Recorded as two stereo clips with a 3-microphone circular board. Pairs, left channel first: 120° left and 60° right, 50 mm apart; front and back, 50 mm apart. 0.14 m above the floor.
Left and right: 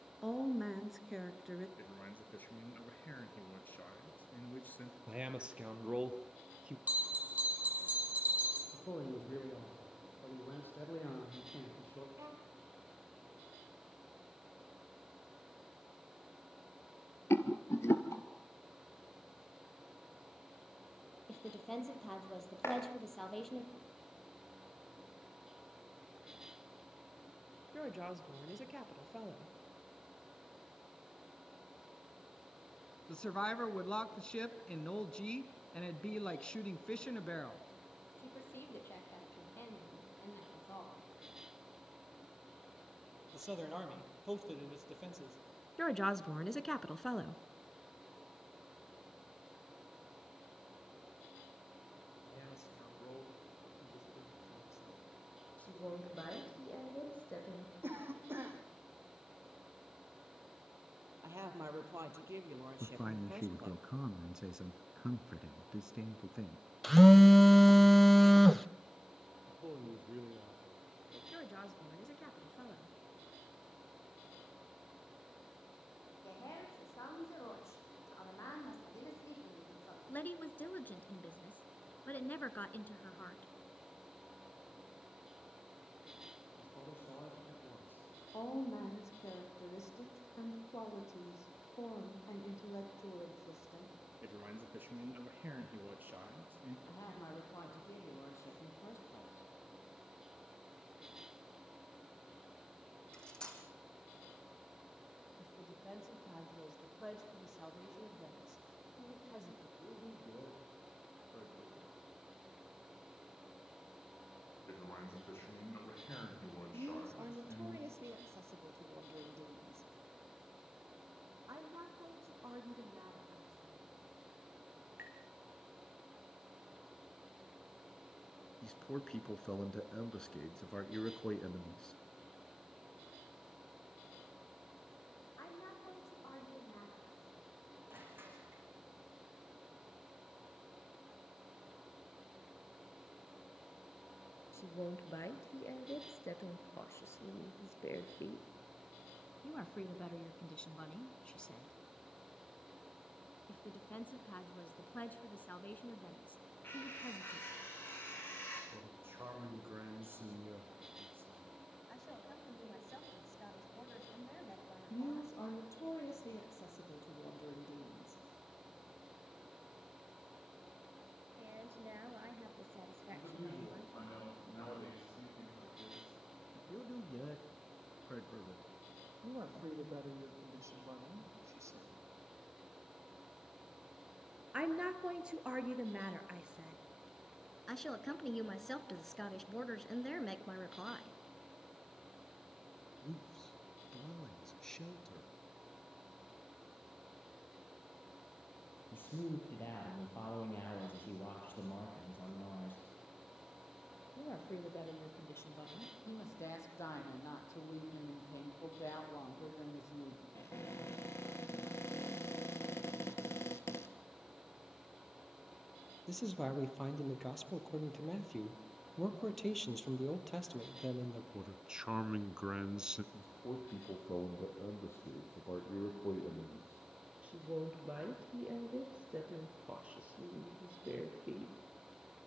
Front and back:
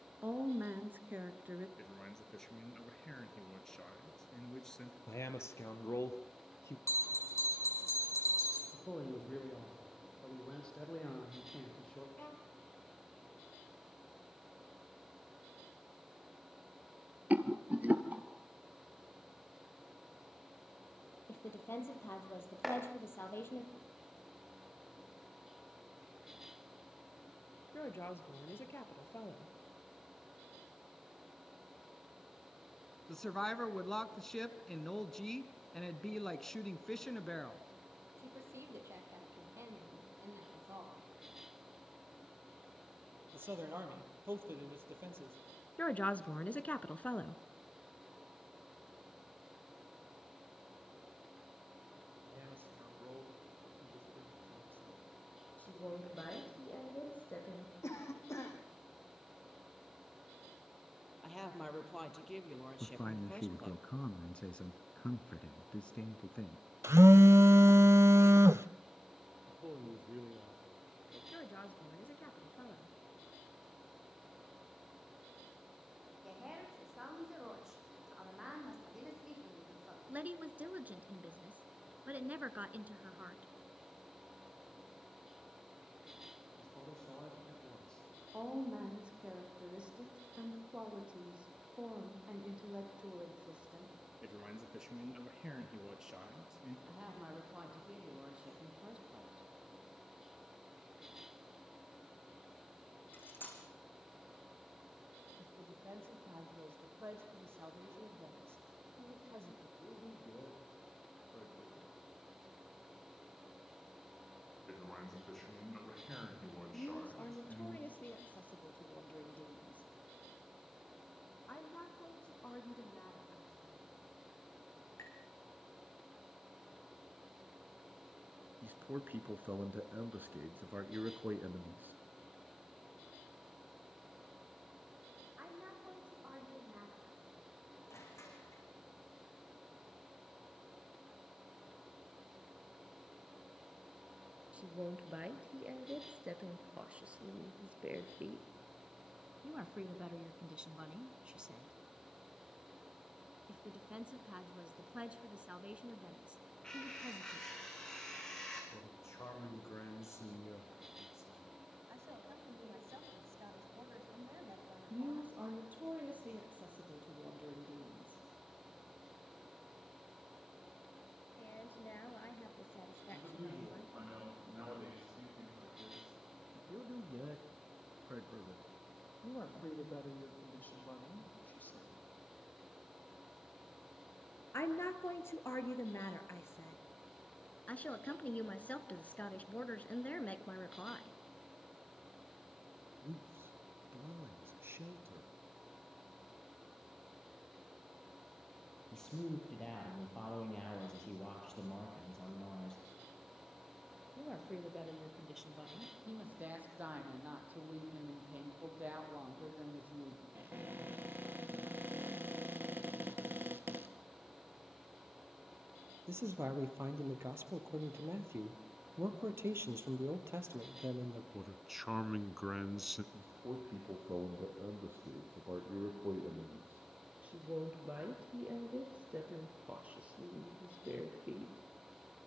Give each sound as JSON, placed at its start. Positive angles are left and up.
{"t": 0.2, "sound": "a woman speaking", "azimuth_deg": -145, "distance_m": 2.5}
{"t": 1.8, "sound": "a man speaking", "azimuth_deg": 75, "distance_m": 2.5}
{"t": 5.1, "sound": "a man speaking", "azimuth_deg": 10, "distance_m": 2.5}
{"t": 6.9, "sound": "a bell", "azimuth_deg": -5, "distance_m": 5.0}
{"t": 8.7, "sound": "a man speaking", "azimuth_deg": 75, "distance_m": 5.0}
{"t": 12.2, "sound": "a violin", "azimuth_deg": -50, "distance_m": 4.5}
{"t": 17.3, "sound": "a rattle", "azimuth_deg": 130, "distance_m": 1.8}
{"t": 21.3, "sound": "a woman speaking", "azimuth_deg": 35, "distance_m": 5.0}
{"t": 22.6, "sound": "chopping", "azimuth_deg": 90, "distance_m": 8.5}
{"t": 27.7, "sound": "a woman speaking", "azimuth_deg": 30, "distance_m": 2.5}
{"t": 33.1, "sound": "a woman speaking", "azimuth_deg": 70, "distance_m": 1.2}
{"t": 38.2, "sound": "a woman speaking", "azimuth_deg": 160, "distance_m": 5.0}
{"t": 43.3, "sound": "a man speaking", "azimuth_deg": -145, "distance_m": 4.0}
{"t": 45.8, "sound": "a woman speaking", "azimuth_deg": 40, "distance_m": 1.4}
{"t": 52.2, "sound": "a man speaking", "azimuth_deg": 135, "distance_m": 7.0}
{"t": 55.6, "sound": "a woman speaking", "azimuth_deg": 60, "distance_m": 8.0}
{"t": 57.8, "sound": "a cough", "azimuth_deg": -20, "distance_m": 6.0}
{"t": 61.2, "sound": "a woman speaking", "azimuth_deg": -85, "distance_m": 3.5}
{"t": 62.8, "sound": "a man speaking", "azimuth_deg": -5, "distance_m": 1.1}
{"t": 66.8, "sound": "a phone buzzing", "azimuth_deg": -150, "distance_m": 0.6}
{"t": 69.5, "sound": "a man speaking", "azimuth_deg": -120, "distance_m": 3.5}
{"t": 71.3, "sound": "a woman speaking", "azimuth_deg": 40, "distance_m": 2.0}
{"t": 76.2, "sound": "a woman speaking", "azimuth_deg": 100, "distance_m": 10.0}
{"t": 80.1, "sound": "a woman speaking", "azimuth_deg": 145, "distance_m": 1.7}
{"t": 86.6, "sound": "a man speaking", "azimuth_deg": 75, "distance_m": 5.5}
{"t": 88.3, "sound": "a woman speaking", "azimuth_deg": 115, "distance_m": 6.0}
{"t": 94.2, "sound": "a man speaking", "azimuth_deg": -105, "distance_m": 2.5}
{"t": 96.9, "sound": "a woman speaking", "azimuth_deg": 110, "distance_m": 4.5}
{"t": 103.1, "sound": "cutlery clinking", "azimuth_deg": 50, "distance_m": 5.5}
{"t": 105.4, "sound": "a woman speaking", "azimuth_deg": -160, "distance_m": 6.5}
{"t": 109.8, "sound": "a man speaking", "azimuth_deg": 65, "distance_m": 8.5}
{"t": 114.7, "sound": "a man speaking", "azimuth_deg": 85, "distance_m": 9.0}
{"t": 116.7, "sound": "a woman speaking", "azimuth_deg": -50, "distance_m": 3.5}
{"t": 121.5, "sound": "a woman speaking", "azimuth_deg": -45, "distance_m": 4.5}
{"t": 125.0, "sound": "tapping", "azimuth_deg": -5, "distance_m": 5.0}
{"t": 128.6, "sound": "a man speaking", "azimuth_deg": -170, "distance_m": 1.7}
{"t": 135.4, "sound": "a woman speaking", "azimuth_deg": 120, "distance_m": 10.0}
{"t": 137.9, "sound": "crushing", "azimuth_deg": -15, "distance_m": 9.0}
{"t": 144.5, "sound": "a woman speaking", "azimuth_deg": 120, "distance_m": 2.5}
{"t": 149.4, "sound": "a woman speaking", "azimuth_deg": 150, "distance_m": 1.6}
{"t": 153.5, "sound": "a woman speaking", "azimuth_deg": 135, "distance_m": 1.6}
{"t": 156.6, "sound": "cutlery clinking", "azimuth_deg": 75, "distance_m": 7.0}
{"t": 158.7, "sound": "a man speaking", "azimuth_deg": -15, "distance_m": 7.5}
{"t": 161.9, "sound": "a woman speaking", "azimuth_deg": -155, "distance_m": 8.5}
{"t": 164.9, "sound": "a woman speaking", "azimuth_deg": 125, "distance_m": 4.5}
{"t": 171.4, "sound": "a woman speaking", "azimuth_deg": -35, "distance_m": 3.0}
{"t": 173.1, "sound": "a man speaking", "azimuth_deg": 130, "distance_m": 9.5}
{"t": 176.7, "sound": "a man speaking", "azimuth_deg": -175, "distance_m": 1.8}
{"t": 179.2, "sound": "a woman speaking", "azimuth_deg": -50, "distance_m": 5.5}
{"t": 184.5, "sound": "a woman speaking", "azimuth_deg": 10, "distance_m": 2.5}
{"t": 187.7, "sound": "a woman speaking", "azimuth_deg": 40, "distance_m": 1.6}
{"t": 193.0, "sound": "a man speaking", "azimuth_deg": -160, "distance_m": 2.0}
{"t": 198.9, "sound": "a man speaking", "azimuth_deg": 75, "distance_m": 4.5}
{"t": 204.2, "sound": "a woman speaking", "azimuth_deg": 95, "distance_m": 4.0}
{"t": 206.1, "sound": "a woman speaking", "azimuth_deg": 125, "distance_m": 5.5}
{"t": 210.3, "sound": "a cupboard door", "azimuth_deg": 140, "distance_m": 1.4}
{"t": 216.1, "sound": "a man speaking", "azimuth_deg": -150, "distance_m": 3.0}
{"t": 221.3, "sound": "a man speaking", "azimuth_deg": -100, "distance_m": 1.1}
{"t": 223.1, "sound": "a man speaking", "azimuth_deg": 145, "distance_m": 4.0}
{"t": 227.2, "sound": "a woman speaking", "azimuth_deg": -125, "distance_m": 4.0}